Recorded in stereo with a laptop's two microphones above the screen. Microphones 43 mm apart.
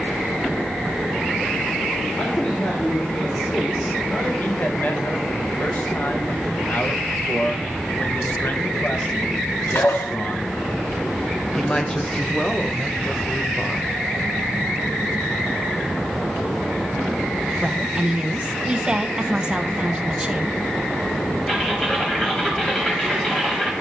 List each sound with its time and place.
2.2 s a woman speaking: 50° left (ahead or behind), 1.8 m
4.4 s a man speaking: 45° left (ahead or behind), 1.1 m
9.8 s dishes clattering: 75° left (ahead or behind), 1.0 m
11.6 s a woman speaking: 20° left (ahead or behind), 0.9 m
17.6 s a woman speaking: 20° right (ahead or behind), 0.7 m
21.5 s typing on a keyboard: 10° left (ahead or behind), 1.8 m